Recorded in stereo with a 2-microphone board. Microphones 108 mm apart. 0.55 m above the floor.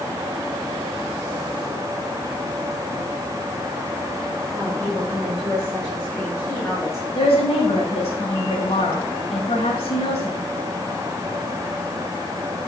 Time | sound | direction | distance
4.5 | a woman speaking | 5° right (ahead or behind) | 5 m
7.2 | a woman speaking | 75° left (ahead or behind) | 4 m